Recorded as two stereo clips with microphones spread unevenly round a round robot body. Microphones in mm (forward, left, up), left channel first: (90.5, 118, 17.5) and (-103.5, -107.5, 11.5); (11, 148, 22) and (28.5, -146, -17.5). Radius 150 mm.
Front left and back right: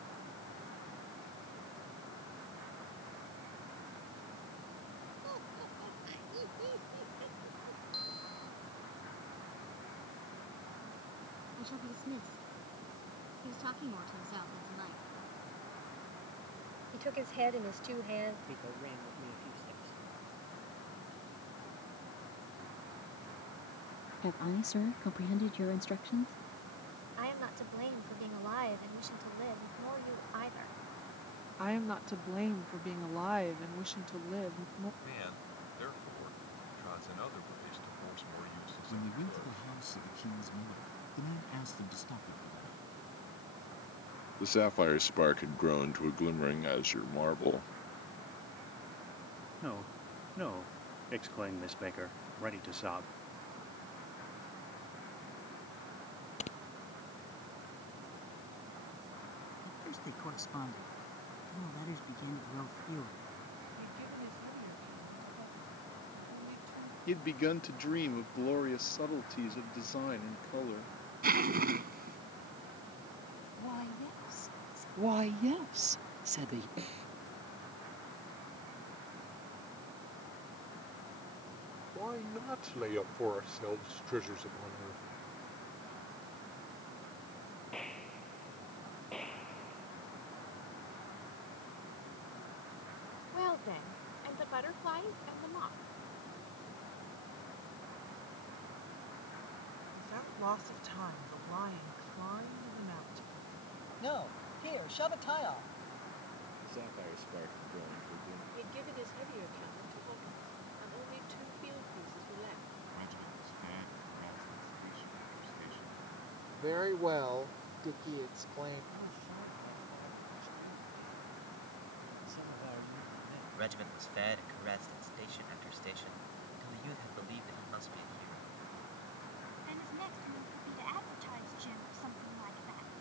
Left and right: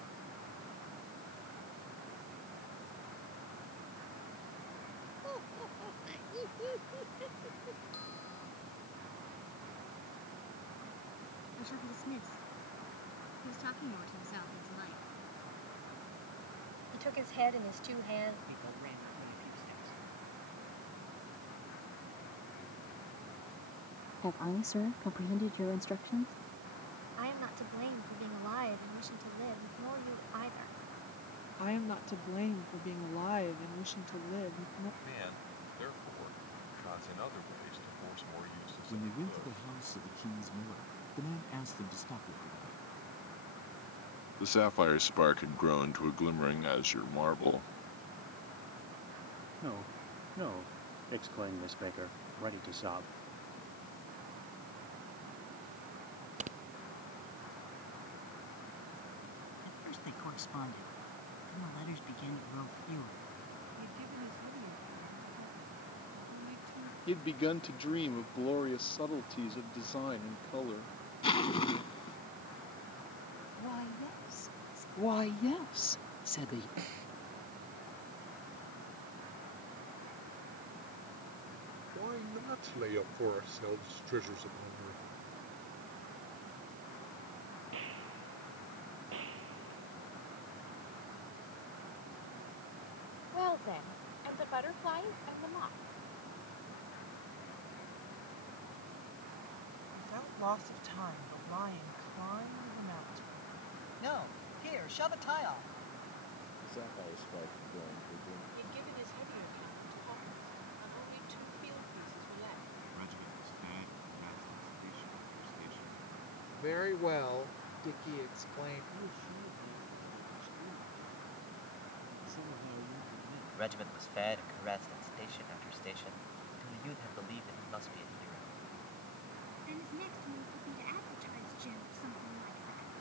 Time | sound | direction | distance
5.2 | laughter | 175° right | ?
7.9 | a bell | 125° left | ?
11.6 | a woman speaking | 155° left | ?
16.9 | a woman speaking | 65° right | ?
18.5 | a man speaking | 60° right | ?
24.2 | a woman speaking | 10° left | ?
27.2 | a woman speaking | 115° right | ?
31.6 | a woman speaking | 145° left | ?
35.0 | a man speaking | 85° left | ?
38.9 | a man speaking | 10° left | ?
44.4 | a man speaking | 100° left | ?
49.6 | a man speaking | 50° right | ?
56.4 | snoring | 20° right | ?
59.6 | a man speaking | 130° left | ?
63.8 | a woman speaking | 130° right | ?
67.1 | a man speaking | 25° left | ?
71.2 | a zipper | 165° left | ?
73.6 | a woman speaking | 75° left | ?
75.0 | a woman speaking | 170° left | ?
76.8 | a snare drum | 60° right | ?
82.0 | a man speaking | 45° right | ?
87.7 | a gunshot | 40° right | ?
93.3 | a woman speaking | 90° left | ?
100.0 | a woman speaking | 100° right | ?
104.0 | a man speaking | 120° left | ?
106.6 | a man speaking | 170° left | ?
108.5 | a woman speaking | 70° right | ?
112.9 | a man speaking | 115° right | ?
116.6 | a woman speaking | 155° left | ?
118.9 | a man speaking | 135° right | ?
123.5 | a man speaking | straight behind | ?
129.7 | a woman speaking | 150° right | ?